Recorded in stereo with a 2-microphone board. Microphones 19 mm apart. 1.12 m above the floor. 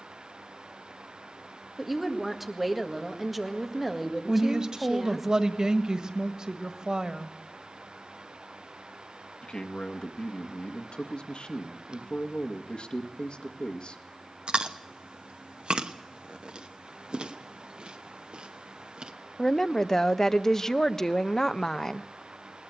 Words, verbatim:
But you would want to wait a little and join with Millie, wouldn't when you? When he is told a bloody Yankee smokes at your fire. He came round obediently and took his machine, and for a moment they stood face to face. Remember, though, that it is your doing, not mine.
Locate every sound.
1.8 s a woman speaking: 5° right (ahead or behind), 1.8 m
4.3 s a woman speaking: 45° right (ahead or behind), 1.6 m
9.4 s a man speaking: 65° left (ahead or behind), 1.9 m
14.5 s chewing: 60° right (ahead or behind), 1.1 m
19.4 s a woman speaking: 30° left (ahead or behind), 0.7 m